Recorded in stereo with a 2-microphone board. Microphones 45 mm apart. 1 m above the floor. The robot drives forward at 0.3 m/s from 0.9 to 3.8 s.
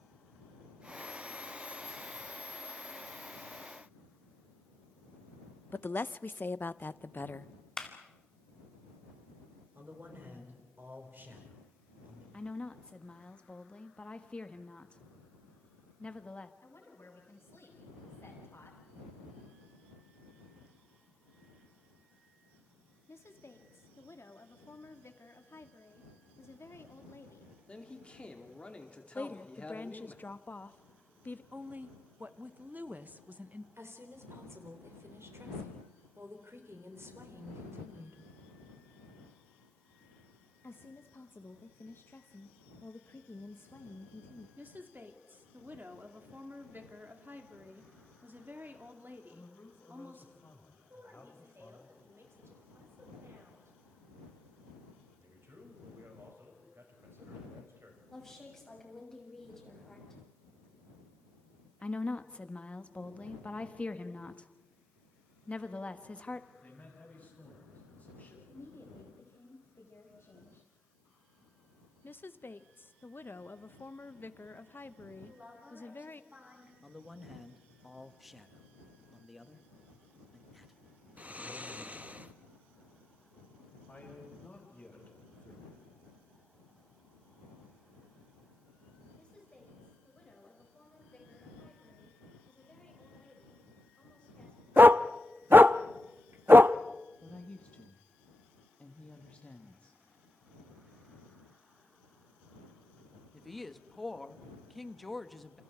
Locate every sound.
5.7 s a woman speaking: 45° left (ahead or behind), 0.6 m
7.8 s a clap: 15° left (ahead or behind), 2.5 m
9.8 s a man speaking: 50° right (ahead or behind), 5 m
12.3 s a woman speaking: 25° left (ahead or behind), 1.4 m
16.6 s a woman speaking: 70° left (ahead or behind), 8 m
23.1 s a woman speaking: 80° left, 1.9 m
27.7 s a man speaking: 25° left (ahead or behind), 2.5 m
29.1 s a woman speaking: 40° left (ahead or behind), 1.0 m
31.5 s a woman speaking: 40° right (ahead or behind), 1.0 m
33.8 s a woman speaking: 70° right (ahead or behind), 3.5 m
40.6 s a woman speaking: 55° left (ahead or behind), 1.1 m
44.6 s a woman speaking: 45° right (ahead or behind), 2.5 m
49.3 s a man speaking: 55° left (ahead or behind), 4.5 m
50.9 s a woman speaking: 75° right (ahead or behind), 6.5 m
55.1 s a man speaking: 70° right (ahead or behind), 6 m
58.1 s a woman speaking: 10° left (ahead or behind), 7 m
61.8 s a woman speaking: 25° left (ahead or behind), 1.5 m
66.5 s a man speaking: 35° left (ahead or behind), 7 m
68.5 s a woman speaking: 85° left, 4.5 m
72.0 s a woman speaking: 50° left (ahead or behind), 0.9 m
75.2 s a woman speaking: 40° right (ahead or behind), 9 m
76.8 s a man speaking: 5° right (ahead or behind), 1.3 m
81.2 s snoring: 30° right (ahead or behind), 0.8 m
83.9 s a man speaking: 30° left (ahead or behind), 6 m
89.2 s a woman speaking: 25° left (ahead or behind), 5 m
94.8 s a dog barking: 50° right (ahead or behind), 0.5 m
97.2 s a woman speaking: 30° left (ahead or behind), 1.4 m
103.3 s a woman speaking: centre (ahead or behind), 0.9 m